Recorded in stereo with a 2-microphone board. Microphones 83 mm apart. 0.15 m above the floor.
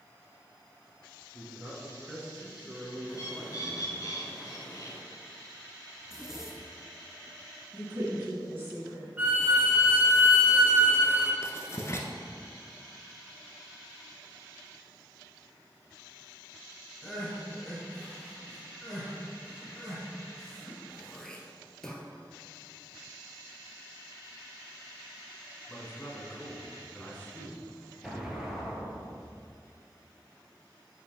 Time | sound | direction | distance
1.3 | a man speaking | 15° right (ahead or behind) | 1.9 m
3.1 | a bird | 45° left (ahead or behind) | 1.4 m
6.0 | a zipper | 5° right (ahead or behind) | 1.2 m
7.7 | a woman speaking | 25° right (ahead or behind) | 2.5 m
9.2 | a violin | 20° right (ahead or behind) | 1.0 m
11.4 | writing | 35° left (ahead or behind) | 0.9 m
17.0 | crying | 5° left (ahead or behind) | 2.5 m
20.9 | throat clearing | 5° left (ahead or behind) | 1.1 m
25.7 | a man speaking | 20° left (ahead or behind) | 1.8 m
28.0 | an explosion | 5° right (ahead or behind) | 1.3 m